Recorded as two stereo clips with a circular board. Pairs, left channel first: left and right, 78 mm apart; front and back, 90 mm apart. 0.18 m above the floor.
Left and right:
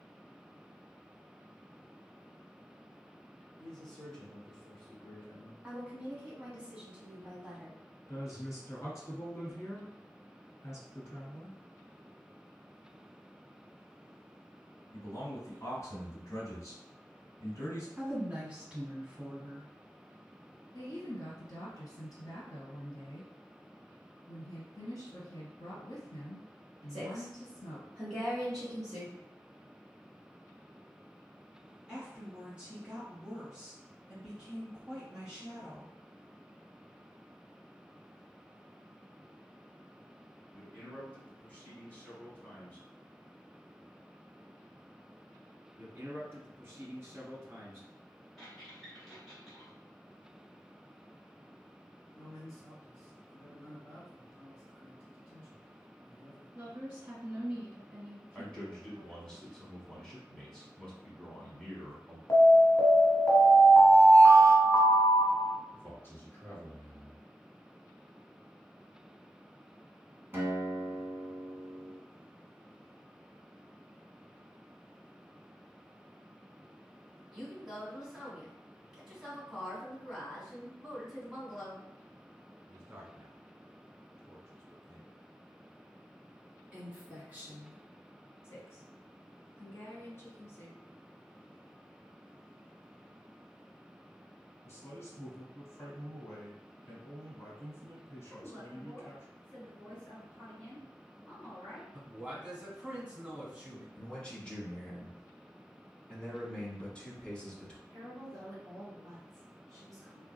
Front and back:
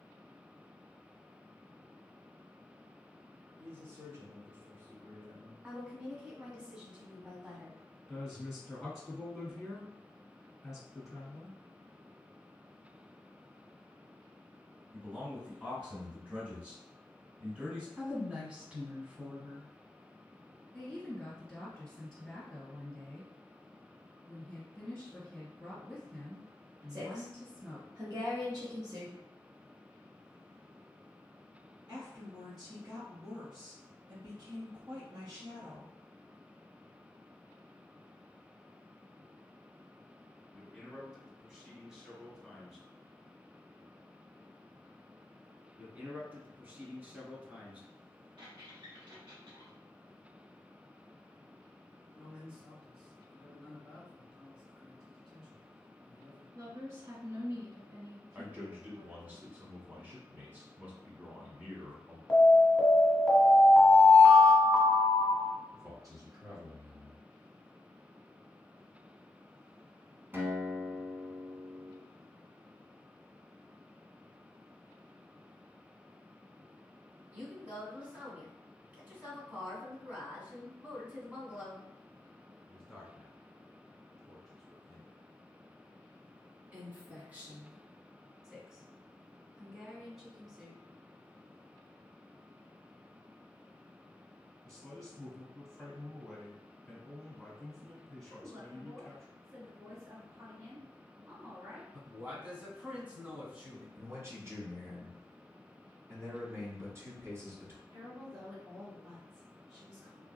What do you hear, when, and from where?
3.6 s a man speaking: 170° left, 1.1 m
5.6 s a woman speaking: 125° right, 1.1 m
8.1 s a woman speaking: 90° left, 1.4 m
14.9 s a man speaking: 105° left, 1.9 m
18.0 s a woman speaking: 135° right, 1.0 m
20.7 s a woman speaking: 85° left, 1.8 m
26.9 s a woman speaking: 170° left, 1.7 m
31.9 s a woman speaking: 165° right, 2.0 m
40.5 s a man speaking: 105° left, 1.5 m
45.8 s a man speaking: 125° right, 1.5 m
48.4 s a squeak: straight behind, 1.8 m
52.1 s a man speaking: 100° left, 1.7 m
56.5 s a woman speaking: 145° right, 2.0 m
58.3 s a man speaking: 155° left, 1.1 m
62.3 s an alarm: 70° left, 1.1 m
65.7 s a man speaking: 145° left, 1.8 m
70.3 s a guitar: 130° right, 0.7 m
77.3 s a woman speaking: 165° right, 1.3 m
82.7 s a man speaking: 95° right, 1.2 m
86.7 s a woman speaking: 130° right, 1.6 m
88.4 s a woman speaking: 100° left, 1.2 m
94.7 s a man speaking: 80° left, 1.3 m
98.3 s a woman speaking: 155° left, 1.8 m
101.9 s a man speaking: 135° right, 1.1 m
104.0 s a man speaking: 155° left, 1.2 m
107.9 s a woman speaking: 175° left, 1.6 m